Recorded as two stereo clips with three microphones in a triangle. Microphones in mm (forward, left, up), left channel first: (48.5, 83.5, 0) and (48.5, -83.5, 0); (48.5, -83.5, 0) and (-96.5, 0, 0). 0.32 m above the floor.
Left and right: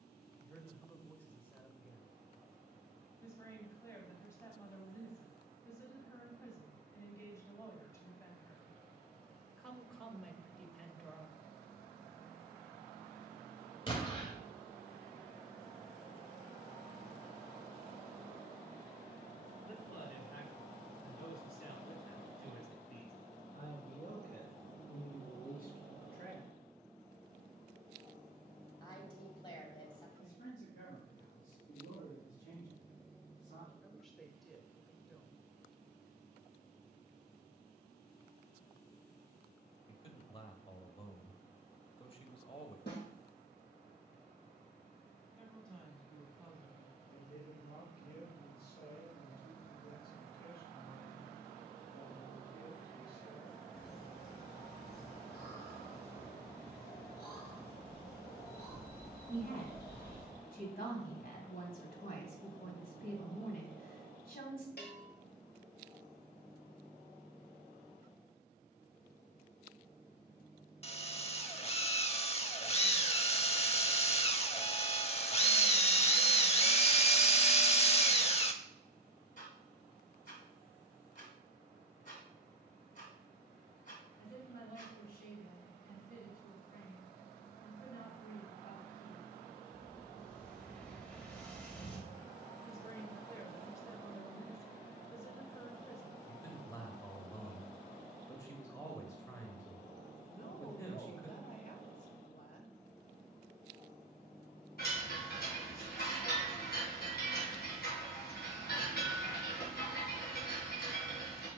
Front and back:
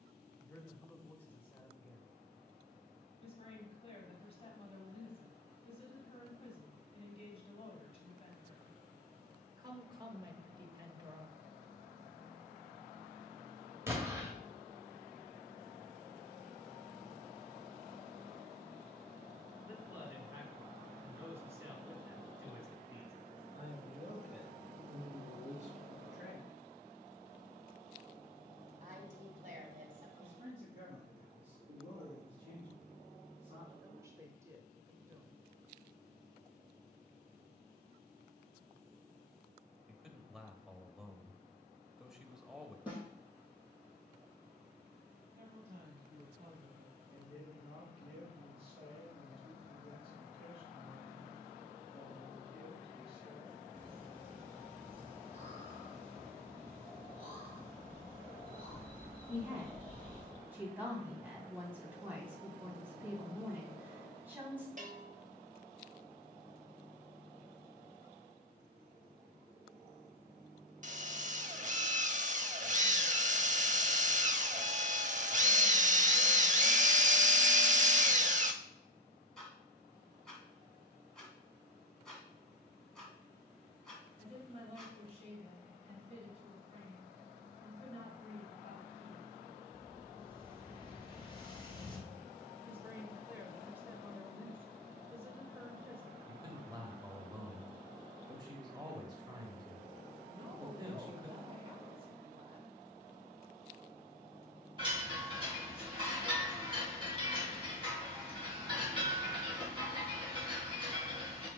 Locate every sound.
0.4 s a man speaking: 30° left, 1.1 m
3.2 s a woman speaking: 20° left, 2 m
9.6 s a woman speaking: 170° left, 1.1 m
13.9 s an explosion: 95° left, 1.5 m
19.6 s a man speaking: 75° left, 2.5 m
23.5 s a man speaking: 110° left, 3 m
28.8 s a woman speaking: 145° left, 2 m
30.2 s a man speaking: 100° left, 2.5 m
33.8 s a woman speaking: 175° left, 0.9 m
39.9 s a man speaking: 65° left, 1.0 m
42.9 s a snare drum: 70° left, 3 m
45.4 s a woman speaking: 175° left, 1.8 m
47.1 s a man speaking: 100° left, 3.5 m
53.7 s laughter: 95° left, 3.5 m
59.3 s a woman speaking: 75° left, 2.5 m
64.8 s a bell: 110° left, 1.8 m
70.8 s a drill: 130° left, 0.5 m
79.4 s ticking: 55° left, 2 m
84.2 s a woman speaking: 100° left, 3 m
89.7 s an explosion: 10° left, 1.7 m
92.7 s a woman speaking: 100° left, 1.2 m
96.3 s a man speaking: 135° left, 1.0 m
100.3 s a woman speaking: 110° left, 1.4 m
104.8 s a chime: 95° left, 3.5 m